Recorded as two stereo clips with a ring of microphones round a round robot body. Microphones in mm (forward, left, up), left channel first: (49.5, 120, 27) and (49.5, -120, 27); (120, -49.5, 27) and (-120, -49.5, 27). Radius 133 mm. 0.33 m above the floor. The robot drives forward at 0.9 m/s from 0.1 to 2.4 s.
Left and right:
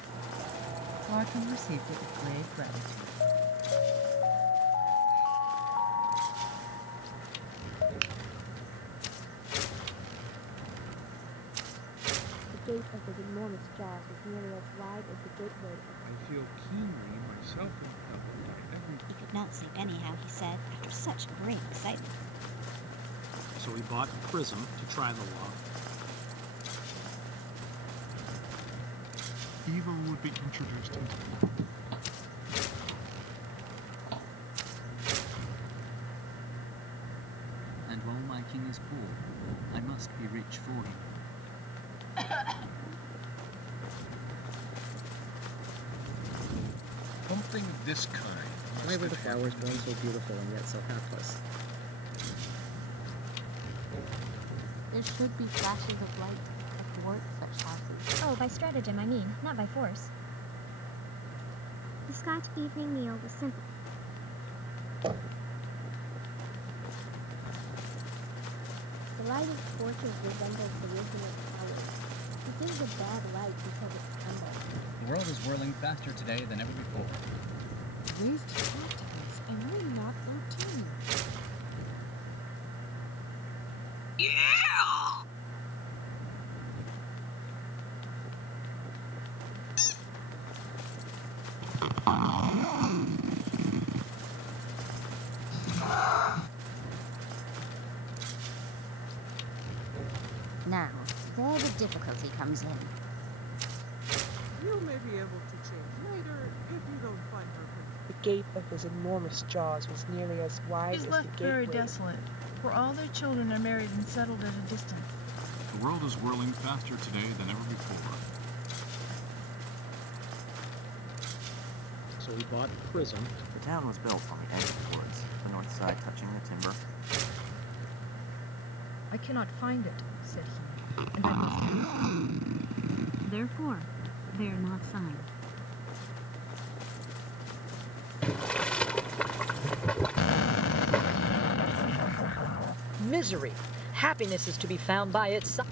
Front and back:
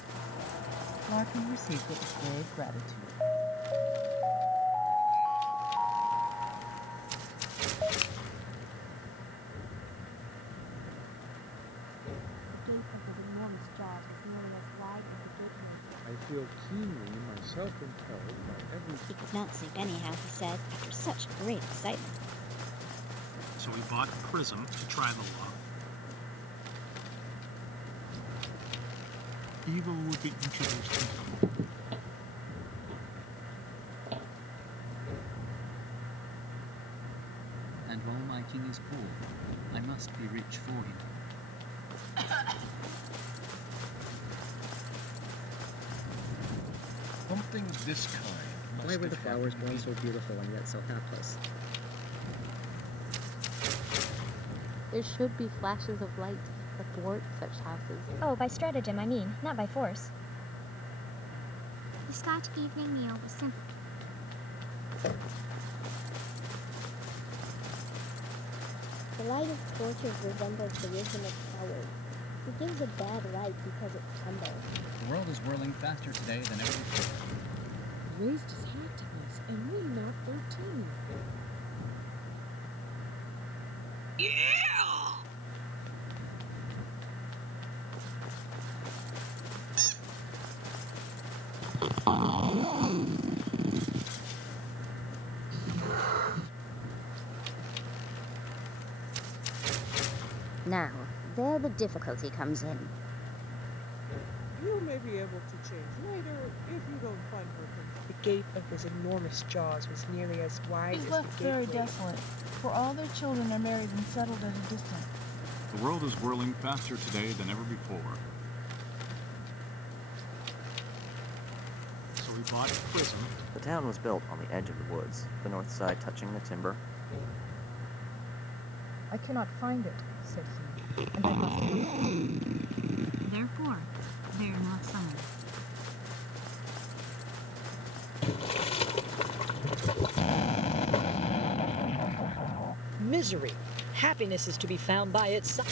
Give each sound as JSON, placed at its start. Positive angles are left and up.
{"t": 1.1, "sound": "a woman speaking", "azimuth_deg": -50}
{"t": 3.2, "sound": "an alarm", "azimuth_deg": 90}
{"t": 8.0, "sound": "a finger snap", "azimuth_deg": -65}
{"t": 12.5, "sound": "a woman speaking", "azimuth_deg": 180}
{"t": 16.1, "sound": "a man speaking", "azimuth_deg": -105}
{"t": 19.1, "sound": "a woman speaking", "azimuth_deg": -85}
{"t": 23.6, "sound": "a man speaking", "azimuth_deg": -165}
{"t": 29.7, "sound": "a man speaking", "azimuth_deg": -115}
{"t": 31.3, "sound": "a crack", "azimuth_deg": -120}
{"t": 37.9, "sound": "a man speaking", "azimuth_deg": -135}
{"t": 42.2, "sound": "a cough", "azimuth_deg": 175}
{"t": 47.3, "sound": "a man speaking", "azimuth_deg": 55}
{"t": 48.8, "sound": "a man speaking", "azimuth_deg": -45}
{"t": 54.9, "sound": "a woman speaking", "azimuth_deg": -95}
{"t": 58.2, "sound": "a woman speaking", "azimuth_deg": -90}
{"t": 62.1, "sound": "a woman speaking", "azimuth_deg": -170}
{"t": 65.0, "sound": "knocking", "azimuth_deg": -25}
{"t": 69.2, "sound": "a woman speaking", "azimuth_deg": -65}
{"t": 75.0, "sound": "a man speaking", "azimuth_deg": 50}
{"t": 78.1, "sound": "a woman speaking", "azimuth_deg": 125}
{"t": 84.2, "sound": "a shout", "azimuth_deg": 115}
{"t": 89.8, "sound": "a squeak", "azimuth_deg": 135}
{"t": 91.6, "sound": "a zipper", "azimuth_deg": -110}
{"t": 95.5, "sound": "a cat meowing", "azimuth_deg": 120}
{"t": 100.7, "sound": "a woman speaking", "azimuth_deg": -85}
{"t": 104.6, "sound": "a woman speaking", "azimuth_deg": -60}
{"t": 108.1, "sound": "a woman speaking", "azimuth_deg": -25}
{"t": 110.9, "sound": "a woman speaking", "azimuth_deg": 70}
{"t": 115.7, "sound": "a man speaking", "azimuth_deg": -100}
{"t": 122.2, "sound": "a man speaking", "azimuth_deg": 145}
{"t": 123.5, "sound": "a man speaking", "azimuth_deg": -90}
{"t": 125.9, "sound": "a whoosh", "azimuth_deg": -35}
{"t": 129.1, "sound": "a woman speaking", "azimuth_deg": 105}
{"t": 130.8, "sound": "a zipper", "azimuth_deg": -120}
{"t": 133.2, "sound": "a woman speaking", "azimuth_deg": 175}
{"t": 138.2, "sound": "boiling", "azimuth_deg": 10}
{"t": 140.2, "sound": "an explosion", "azimuth_deg": 65}
{"t": 143.0, "sound": "a man speaking", "azimuth_deg": -170}